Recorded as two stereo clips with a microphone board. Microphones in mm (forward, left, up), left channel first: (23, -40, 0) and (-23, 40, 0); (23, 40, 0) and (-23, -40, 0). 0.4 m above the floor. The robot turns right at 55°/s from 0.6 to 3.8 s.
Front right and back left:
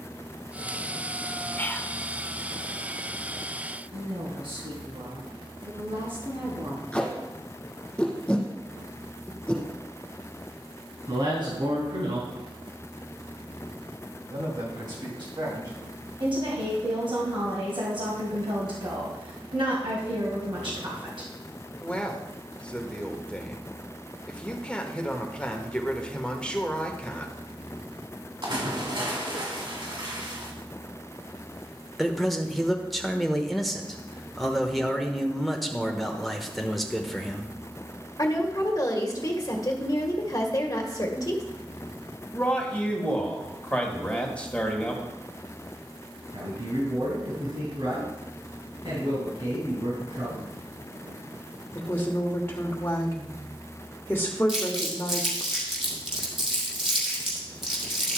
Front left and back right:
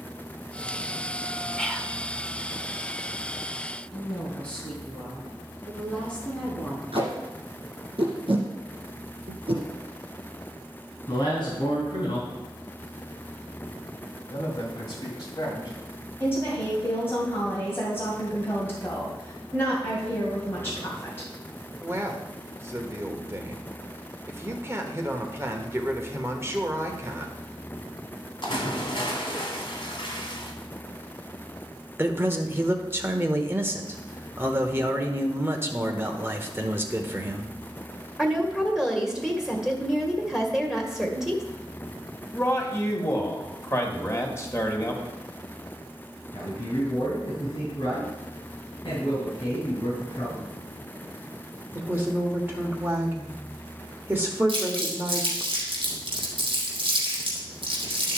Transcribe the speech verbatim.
I know how sweet you are, but the last thing I want. Milan is a born criminal. None of them can speak Spanish. Into the hayfields on holidays, I was often compelled to go. Not, I fear, with much profit. Well, said the old dame, if you can't hit on a plan to get rid of him, I'm sure I can. But at present, he looked charmingly innocent, although he already knew much more about life than was good for him. Are no probabilities to be accepted merely because they are not certainties? Right you are, cried the rat, starting up. I will be rewarded if we think right, and will repay you worth of trouble. It was an overturned wagon. His foot recognized.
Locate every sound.
1.6 s whispering: 20° right, 0.9 m; by 1.9 s straight ahead, 0.9 m
3.9 s a woman speaking: 140° left, 4 m
6.9 s tape being pulled: 140° right, 3.5 m
11.1 s a man speaking: 90° left, 4 m
14.3 s a man speaking: 100° left, 2.5 m
16.2 s a woman speaking: 120° left, 2.5 m
21.8 s a man speaking: 125° right, 1.2 m
28.4 s a splash: 90° left, 2 m
32.0 s a man speaking: 150° right, 1.0 m
38.2 s a woman speaking: 35° right, 1.4 m
42.3 s a man speaking: 15° left, 1.8 m
46.3 s a man speaking: 95° left, 4.5 m
51.8 s a woman speaking: 80° right, 1.3 m
54.5 s crumpling: 150° right, 3.5 m